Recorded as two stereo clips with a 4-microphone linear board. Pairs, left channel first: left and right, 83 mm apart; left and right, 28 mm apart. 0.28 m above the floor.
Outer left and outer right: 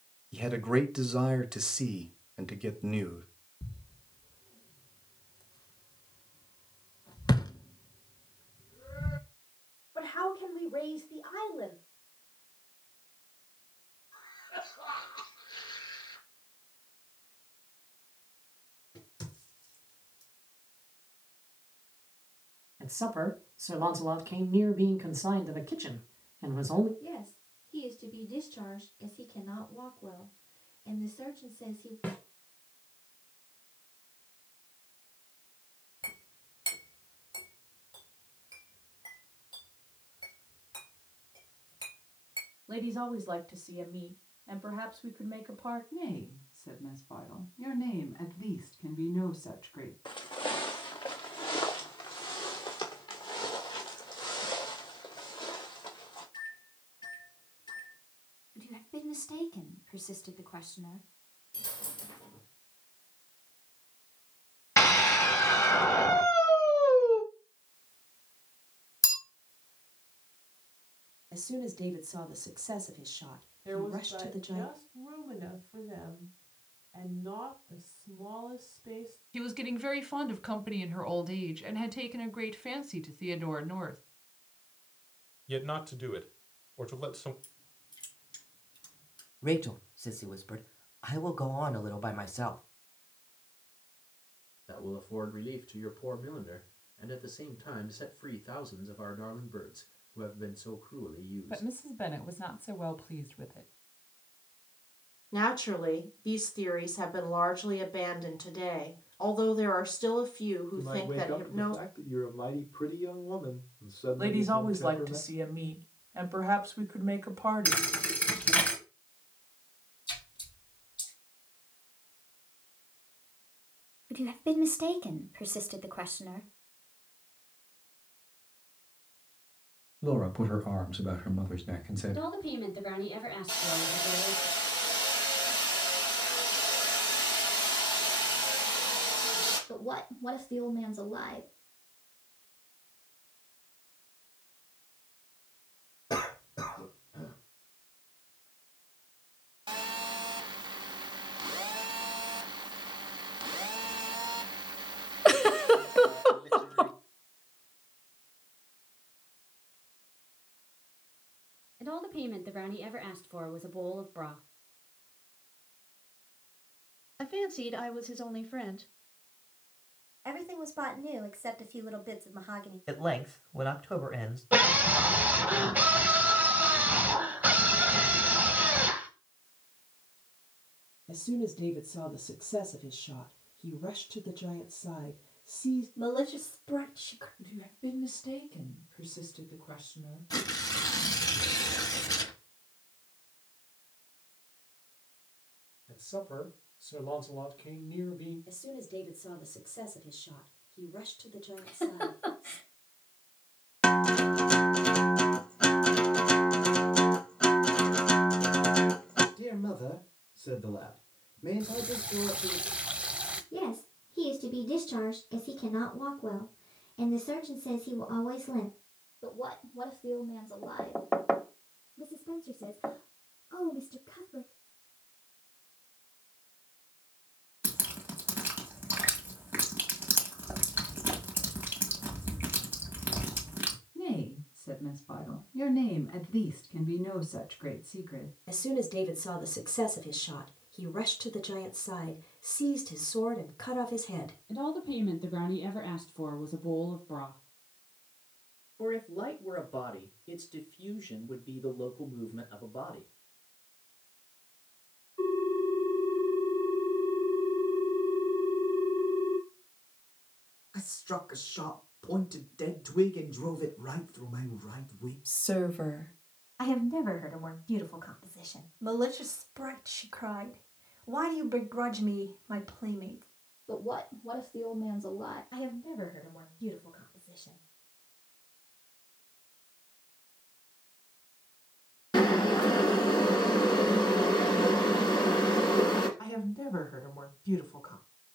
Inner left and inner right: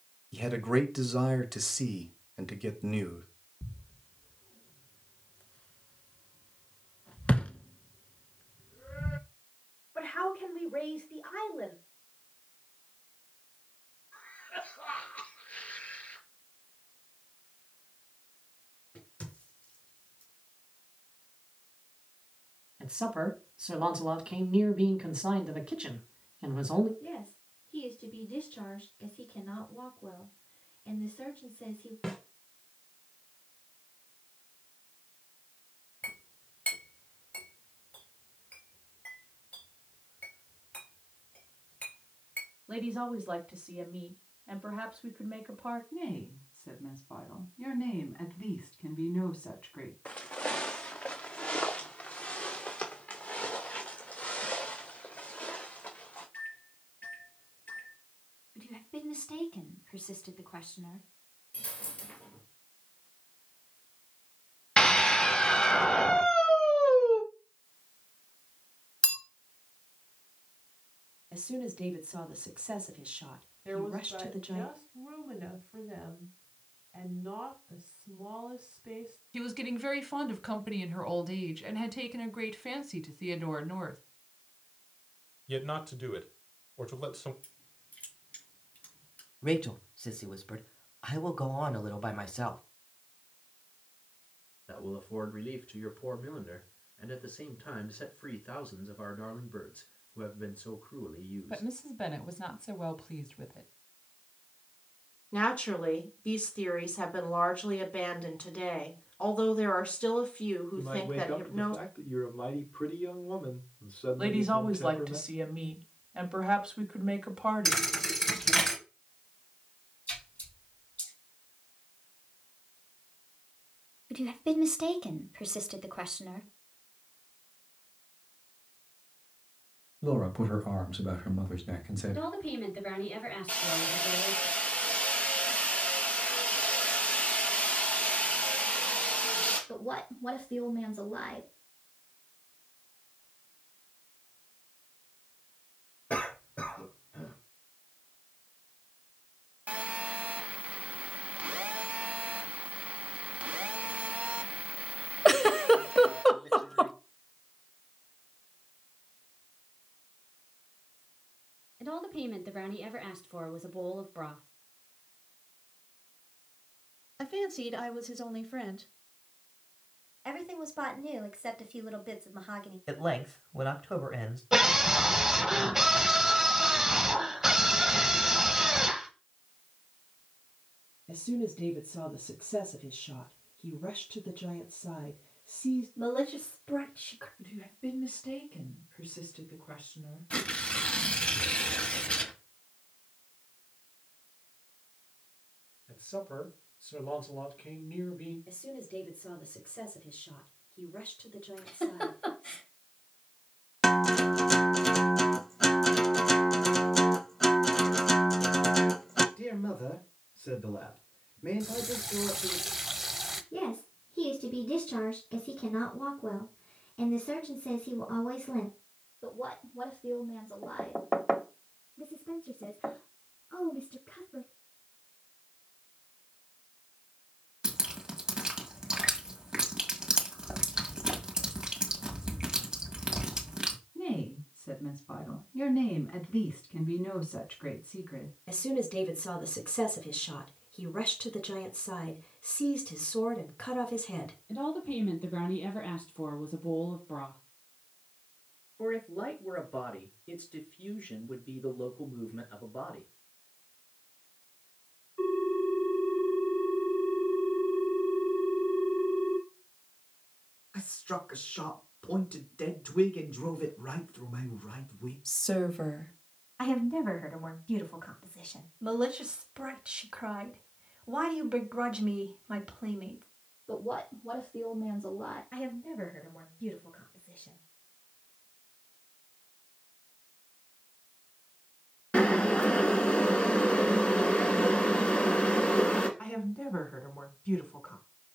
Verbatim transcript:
He had a great desire to see and to get news. But how can we raise the island? At supper, Sir Launcelot came near being consigned to the kitchen, and was only... Yes, he is to be discharged, as he cannot walk well, and the surgeon says he... Ladies always like to see a meet, and perhaps we could make a part... Nay, said Miss Bydel, your name, at least, can be no such great... Been mistaken, persisted the questioner. As soon as David saw the success of his shot, there he was rushed to the giant. Just room enough for them, and not the smallest space. She was getting very fond of company in her old age, and had taken a great fancy to Theodora North. Yet not to do it, or to let some... Rachel, Sissy whispered, I will go on a little by myself. That will afford relief to your poor milliner, and at the same time set free thousands of our darling birds, who have been so cruelly used. But Missus Bennet was not so well pleased with it. Naturally, these theories have been largely abandoned today, although there are still a few who you think might wake that up hypno- to the fact that you're a mighty pretty young woman. Ladies always like to see a meet, and perhaps we could make a party. But you have been mistaken, persisted the questioner. Laura put her arms about her mother's neck and said, all the payment the brownie ever asked for was But what? What if the old man's alive? And all the payment the brownie ever asked for was a bowl of broth. I fancied I was his only friend. Everything was bought new except a few little bits of mahogany. At length, when October ends... As soon as David saw the success of his shot, he rushed to the giant's side, seized... Malicious sprite, she cried. You have been mistaken, persisted the questioner. At supper, Sir Launcelot came near being... As soon as David saw the success of his shot, he rushed to the giant's side. Dear mother, said the lad, mayn't I just go up to the... Yes, he is to be discharged, as he cannot walk well, and the surgeon says he will always limp. But what? What if the old man's alive? Missus Spencer says, oh, Mister Cuthbert... said Miss Bydel. Your name, at least, can be no such great secret. As soon as David saw the success of his shot, he rushed to the giant's side, seized his sword, and cut off his head. And all the payment the brownie ever asked for was a bowl of broth. For if light were a body, its diffusion would be the local movement of a body. I struck a sharp pointed dead twig and drove it right through my right wing. Server. I have never heard a more beautiful composition. Malicious sprite, she cried. Why do you begrudge me my playmate? But what? What if the old man's alive? I have never heard a more beautiful composition. I have never heard a more beautiful composition.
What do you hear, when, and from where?
0.3 s a man speaking: 5° right (ahead or behind), 1.0 m
3.6 s a thud: 55° left (ahead or behind), 0.6 m
9.9 s a woman speaking: 75° left (ahead or behind), 5 m
14.1 s a cough: 65° left (ahead or behind), 4.5 m
18.9 s a crack: 65° left (ahead or behind), 3.5 m
22.8 s a man speaking: 35° right (ahead or behind), 2.0 m
27.0 s a woman speaking: 70° left (ahead or behind), 4 m
32.0 s a snare drum: 25° left (ahead or behind), 1.7 m
36.0 s a clink: 70° left (ahead or behind), 3 m
42.7 s a woman speaking: 45° right (ahead or behind), 1.3 m
45.9 s a woman speaking: 60° left (ahead or behind), 1.8 m
50.0 s footsteps: 70° left (ahead or behind), 0.8 m; by 56.2 s 85° left, 4.5 m
56.3 s a microwave: 65° left (ahead or behind), 5 m
58.5 s a woman speaking: 55° left (ahead or behind), 2.5 m
61.5 s a dropped coin: 70° left (ahead or behind), 2.5 m
64.8 s a scream: 40° left (ahead or behind), 1.6 m
69.0 s a bell: 40° left (ahead or behind), 1.1 m
71.3 s a woman speaking: 55° right (ahead or behind), 1.5 m
73.7 s a woman speaking: 45° right (ahead or behind), 1.8 m
79.3 s a woman speaking: 5° right (ahead or behind), 1.2 m
85.5 s a man speaking: 5° left (ahead or behind), 1.1 m
87.4 s crushing: 70° left (ahead or behind), 5 m
89.4 s a man speaking: 35° left (ahead or behind), 1.2 m
94.7 s a man speaking: 70° left (ahead or behind), 3 m
101.5 s a woman speaking: 25° left (ahead or behind), 1.3 m
105.3 s a woman speaking: 60° left (ahead or behind), 2.5 m
110.8 s a man speaking: 65° left (ahead or behind), 3 m
114.2 s a woman speaking: 35° right (ahead or behind), 1.4 m
117.7 s a thud: 20° left (ahead or behind), 1.7 m
120.1 s a splash: 65° left (ahead or behind), 2.5 m
124.1 s a woman speaking: 25° right (ahead or behind), 0.9 m
130.0 s a man speaking: 5° left (ahead or behind), 1.4 m
132.1 s a woman speaking: 70° left (ahead or behind), 5 m
133.5 s hammering: 65° left (ahead or behind), 4.5 m
139.7 s a woman speaking: 75° left (ahead or behind), 4.5 m
146.1 s a cough: 70° left (ahead or behind), 4 m
149.7 s a phone buzzing: 70° right (ahead or behind), 0.9 m
155.2 s a giggle: 5° left (ahead or behind), 0.6 m
161.8 s a woman speaking: 25° right (ahead or behind), 1.0 m
167.2 s a woman speaking: 15° left (ahead or behind), 1.0 m
170.2 s a woman speaking: 30° right (ahead or behind), 1.2 m
172.9 s a man speaking: 5° left (ahead or behind), 1.2 m
174.5 s a scream: 20° right (ahead or behind), 1.3 m
181.1 s a woman speaking: 65° left (ahead or behind), 4 m
186.0 s a woman speaking: 75° left (ahead or behind), 4 m
187.4 s a woman speaking: 70° left (ahead or behind), 4.5 m
190.3 s tearing paper: 50° left (ahead or behind), 1.1 m
195.9 s a man speaking: 75° left (ahead or behind), 4.5 m
198.5 s a woman speaking: 75° left (ahead or behind), 4 m
201.6 s a giggle: 20° left (ahead or behind), 1.8 m
203.8 s a guitar: 10° left (ahead or behind), 0.5 m
209.4 s a man speaking: 75° left (ahead or behind), 4 m
211.6 s a running tap: 15° right (ahead or behind), 0.9 m
213.5 s a woman speaking: 70° left (ahead or behind), 2.5 m
219.2 s a woman speaking: 75° left (ahead or behind), 3 m
220.6 s knocking: 10° left (ahead or behind), 1.0 m
222.0 s a woman speaking: 60° left (ahead or behind), 4 m
227.6 s dripping: 25° right (ahead or behind), 1.6 m
233.9 s a woman speaking: 65° left (ahead or behind), 3.5 m
238.5 s a woman speaking: 60° left (ahead or behind), 2.5 m
244.5 s a woman speaking: 65° left (ahead or behind), 4 m
248.8 s a man speaking: 70° left (ahead or behind), 4.5 m
255.2 s a ringtone: 70° left (ahead or behind), 3 m
260.7 s a man speaking: 70° left (ahead or behind), 2.5 m
265.2 s a woman speaking: 20° left (ahead or behind), 0.9 m
266.6 s a woman speaking: 50° left (ahead or behind), 2 m
268.8 s a woman speaking: 40° right (ahead or behind), 1.4 m
273.7 s a woman speaking: 70° left (ahead or behind), 4 m
275.5 s a woman speaking: 65° left (ahead or behind), 5 m
282.1 s boiling: 65° left (ahead or behind), 1.8 m
286.2 s a woman speaking: 65° left (ahead or behind), 2.5 m